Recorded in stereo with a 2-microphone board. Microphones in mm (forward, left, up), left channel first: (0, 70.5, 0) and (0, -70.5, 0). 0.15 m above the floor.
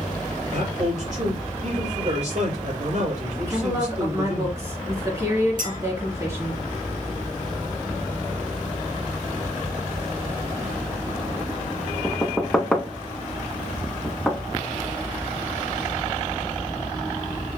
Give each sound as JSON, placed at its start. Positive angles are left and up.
{"t": 0.5, "sound": "a man speaking", "side_deg": -60, "distance_m": 4.0}
{"t": 3.5, "sound": "a woman speaking", "side_deg": -25, "distance_m": 2.0}
{"t": 5.6, "sound": "a clink", "side_deg": -70, "distance_m": 3.5}
{"t": 12.0, "sound": "knocking", "side_deg": 5, "distance_m": 0.8}